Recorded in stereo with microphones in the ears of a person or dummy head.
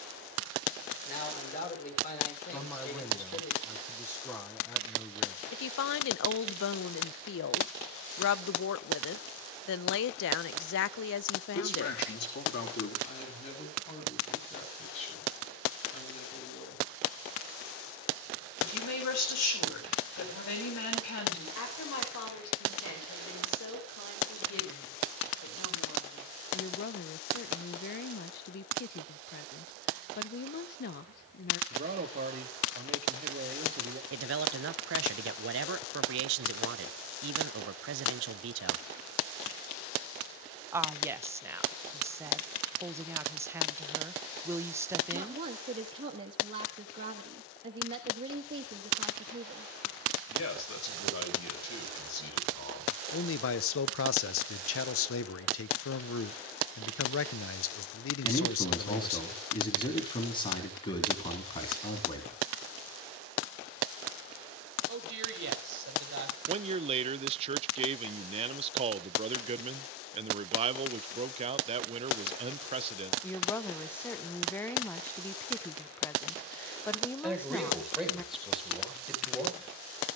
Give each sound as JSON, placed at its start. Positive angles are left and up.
{"t": 1.1, "sound": "a man speaking", "side_deg": 50, "distance_m": 5.0}
{"t": 2.5, "sound": "a man speaking", "side_deg": 10, "distance_m": 1.1}
{"t": 5.5, "sound": "a woman speaking", "side_deg": 70, "distance_m": 0.6}
{"t": 11.5, "sound": "a man speaking", "side_deg": 55, "distance_m": 3.0}
{"t": 13.1, "sound": "a woman speaking", "side_deg": 40, "distance_m": 9.5}
{"t": 18.6, "sound": "a woman speaking", "side_deg": 70, "distance_m": 7.0}
{"t": 21.6, "sound": "a woman speaking", "side_deg": 80, "distance_m": 6.5}
{"t": 26.5, "sound": "a woman speaking", "side_deg": 55, "distance_m": 0.7}
{"t": 31.7, "sound": "a man speaking", "side_deg": -45, "distance_m": 1.6}
{"t": 34.1, "sound": "a man speaking", "side_deg": -70, "distance_m": 0.6}
{"t": 40.7, "sound": "a woman speaking", "side_deg": -15, "distance_m": 0.7}
{"t": 45.1, "sound": "a woman speaking", "side_deg": -35, "distance_m": 1.4}
{"t": 50.3, "sound": "a man speaking", "side_deg": 80, "distance_m": 4.5}
{"t": 53.1, "sound": "a man speaking", "side_deg": 65, "distance_m": 0.8}
{"t": 58.2, "sound": "a man speaking", "side_deg": 30, "distance_m": 2.5}
{"t": 64.9, "sound": "a woman speaking", "side_deg": -65, "distance_m": 3.0}
{"t": 66.5, "sound": "a man speaking", "side_deg": -35, "distance_m": 0.6}
{"t": 73.2, "sound": "a woman speaking", "side_deg": 15, "distance_m": 0.9}
{"t": 77.2, "sound": "a man speaking", "side_deg": 0, "distance_m": 4.5}